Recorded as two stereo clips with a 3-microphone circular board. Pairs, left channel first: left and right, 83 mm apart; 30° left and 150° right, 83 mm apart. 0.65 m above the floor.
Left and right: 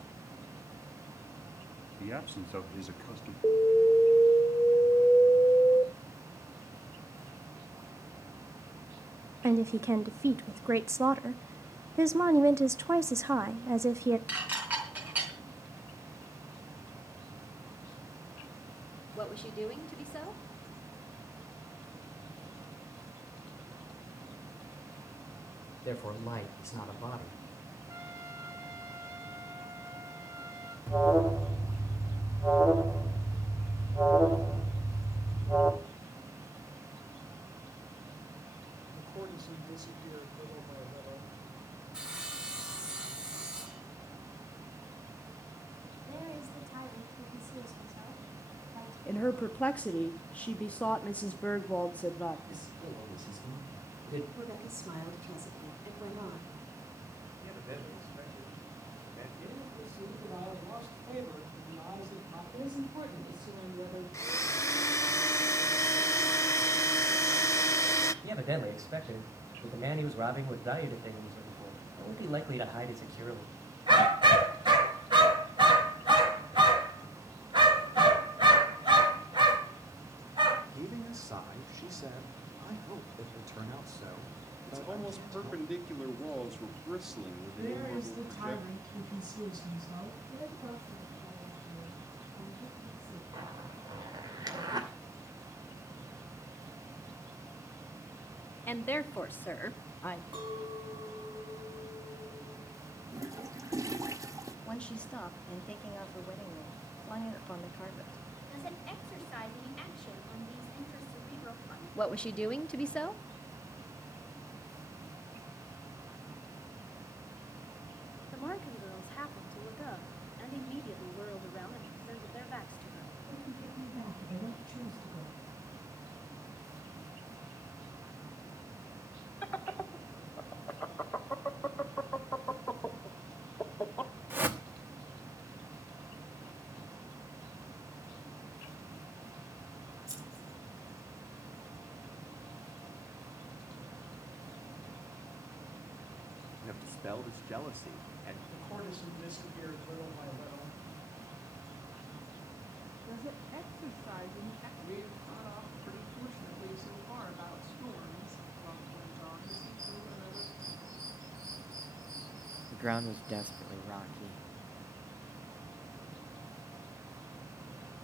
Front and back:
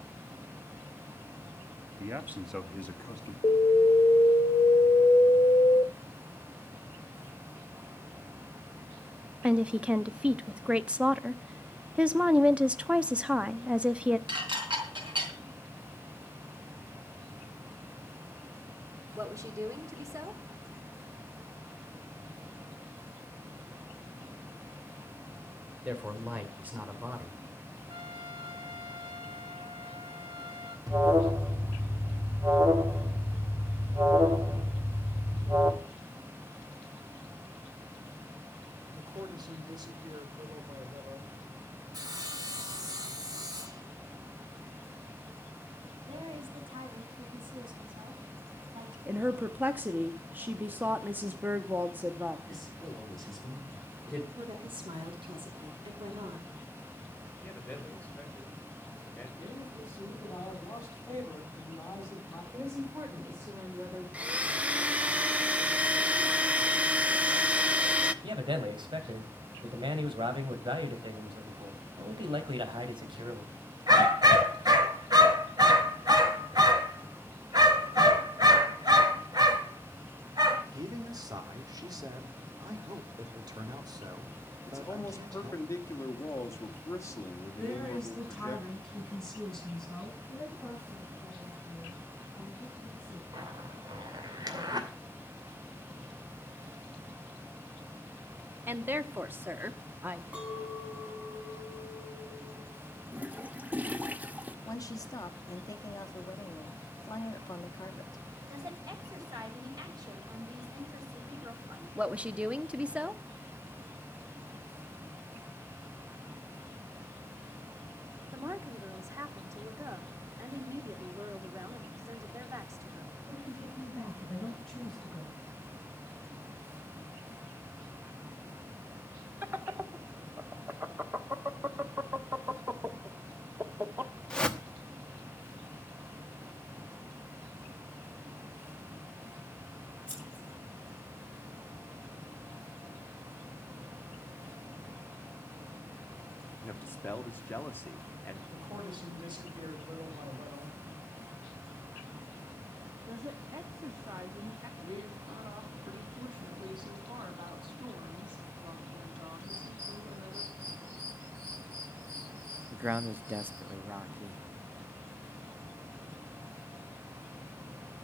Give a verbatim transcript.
The absence of is a custom. And if he can defeat with great slaughter, his monument is twice as high as if he had... What was she doing to be so? Therefore, light is not a body. The courtesan disappeared little by little. Where is the tyrant who conceals himself? In her perplexity, she besought Missus Bergwald's advice. Hello, Missus Bond. Did Rebecca smiled pleasantly, but went on. He had a bit of expected. And you perceive that I have lost favor in the eyes of my... It is important to discern whether... He evidently expected that the man he was robbing would value the thing he was looking for, and would be likely to hide it securely. Heaving a sigh, she said, I hope it will turn out so. Its almost perpendicular walls were bristling with the Where is the tyrant who conceals himself? And therefore, sir, I... When she stopped, and thinking of her wedding ring, flung it upon the carpet. Does it exercise any action on these intercerebral functions? What was she doing to be so? The Markham girls happened to look up, and immediately whirled around and presented their backs to her. They can get me back if I don't choose to go. Have dispelled its jealousy, and the courtesan disappeared little by little. Does it exercise any action? We've got off pretty fortunately so far about storms, Buck went on to conclude another. The ground was desperately rocky.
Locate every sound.
2.0 s a man speaking: 125° right, 1.2 m; by 3.3 s 15° left, 1.3 m
3.4 s an alarm: 25° left, 1.2 m
9.4 s a woman speaking: 85° right, 0.6 m
14.3 s dishes clattering: 160° right, 4 m
19.1 s a woman speaking: 165° left, 1.9 m
25.9 s a man speaking: 140° left, 2.5 m
27.9 s a trumpet: 145° right, 2.5 m
30.9 s an alarm: 145° right, 2.5 m
39.0 s a man speaking: 125° right, 2.0 m
41.9 s sawing: 170° right, 2.0 m
46.1 s a woman speaking: 145° right, 4 m
49.1 s a woman speaking: 155° left, 0.8 m
52.5 s a woman speaking: 60° right, 8 m
54.4 s a woman speaking: 145° right, 5 m
57.4 s a man speaking: 40° right, 3 m
59.4 s a man speaking: 30° right, 6 m
62.5 s a woman speaking: 95° right, 3 m
64.1 s a blender: 140° left, 0.6 m
68.2 s a man speaking: 140° right, 3 m
73.9 s a dog barking: 110° right, 4.5 m
80.7 s a man speaking: 130° right, 2 m
84.7 s a man speaking: 5° right, 1.6 m
87.6 s a woman speaking: 55° right, 9.5 m
90.3 s a woman speaking: 40° right, 6 m
93.3 s a zipper: 120° right, 2.5 m
98.7 s a woman speaking: 150° left, 0.8 m
100.3 s a clink: 75° right, 3.5 m
103.1 s a toilet flushing: 90° right, 0.7 m
104.7 s a woman speaking: 20° left, 1.2 m
108.5 s a woman speaking: 175° left, 4 m
112.0 s a woman speaking: 150° left, 0.6 m
118.3 s a woman speaking: 160° left, 1.4 m
123.3 s a woman speaking: 55° right, 8.5 m
129.4 s laughter: 155° left, 1.3 m
134.3 s a whoosh: 45° right, 1.1 m
140.1 s scissors: 45° right, 8.5 m
146.6 s a man speaking: 30° right, 1.1 m
148.5 s a man speaking: 165° right, 4.5 m
153.1 s a woman speaking: 120° right, 1.0 m
154.8 s a woman speaking: 150° right, 5 m
159.4 s a bird: 40° right, 7.5 m
162.7 s a man speaking: 135° right, 0.5 m